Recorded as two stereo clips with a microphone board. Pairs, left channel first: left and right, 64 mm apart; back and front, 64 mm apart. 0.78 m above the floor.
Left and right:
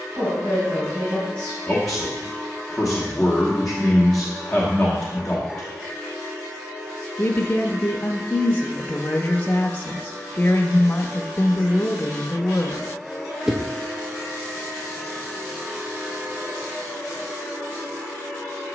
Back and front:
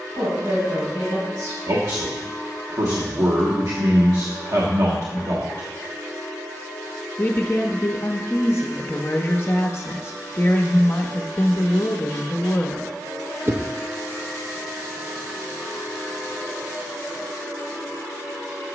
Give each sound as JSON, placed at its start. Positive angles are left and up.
{"t": 0.1, "sound": "a woman speaking", "azimuth_deg": 5, "distance_m": 3.0}
{"t": 1.7, "sound": "a man speaking", "azimuth_deg": 10, "distance_m": 1.2}
{"t": 7.2, "sound": "a woman speaking", "azimuth_deg": 140, "distance_m": 0.6}
{"t": 13.5, "sound": "a whoosh", "azimuth_deg": -5, "distance_m": 0.6}